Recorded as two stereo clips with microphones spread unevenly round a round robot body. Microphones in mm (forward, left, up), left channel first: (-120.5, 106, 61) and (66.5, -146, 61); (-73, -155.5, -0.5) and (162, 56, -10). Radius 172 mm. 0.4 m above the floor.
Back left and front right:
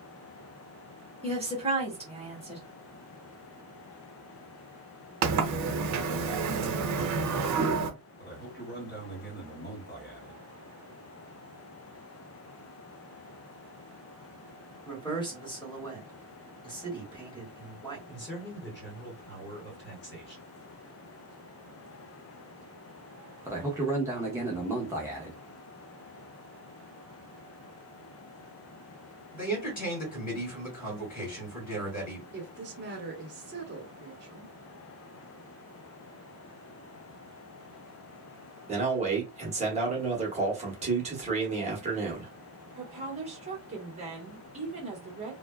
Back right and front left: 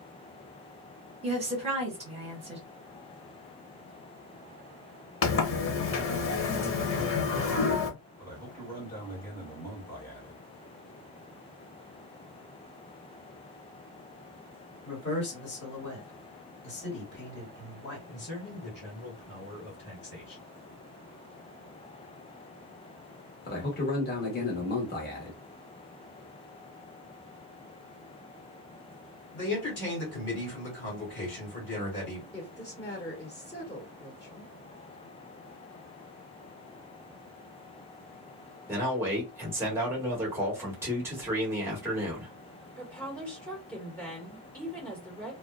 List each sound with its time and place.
1.2 s a woman speaking: 5° right, 1.3 m
5.2 s a sliding door: 85° right, 0.8 m
8.2 s a man speaking: 145° left, 1.7 m
14.8 s a man speaking: 170° right, 1.6 m
18.1 s a man speaking: 160° left, 1.7 m
23.4 s a man speaking: 125° right, 0.8 m
29.3 s a man speaking: 175° left, 1.6 m
32.3 s a woman speaking: 65° right, 1.0 m
38.7 s a man speaking: 25° right, 1.1 m
42.8 s a woman speaking: 60° right, 1.3 m